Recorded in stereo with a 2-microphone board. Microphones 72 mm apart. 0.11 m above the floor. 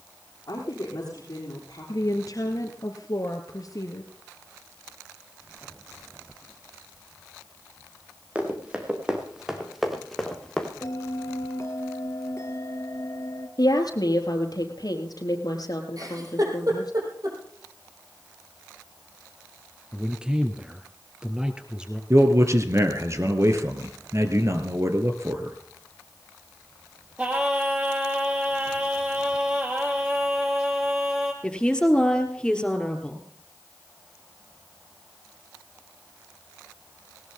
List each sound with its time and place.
0.5 s a woman speaking: 55° left (ahead or behind), 6 m
1.9 s a woman speaking: 55° left (ahead or behind), 1.9 m
8.3 s running footsteps: 20° right (ahead or behind), 4 m; by 10.7 s 10° left (ahead or behind), 3 m
10.8 s a bell: 40° left (ahead or behind), 1.8 m
13.6 s a woman speaking: 60° left (ahead or behind), 3 m
16.0 s a giggle: 55° right (ahead or behind), 5.5 m
19.9 s a man speaking: 10° right (ahead or behind), 2 m
22.1 s a man speaking: 45° right (ahead or behind), 2.5 m
27.2 s singing: 15° right (ahead or behind), 4 m
31.4 s a woman speaking: 10° left (ahead or behind), 3 m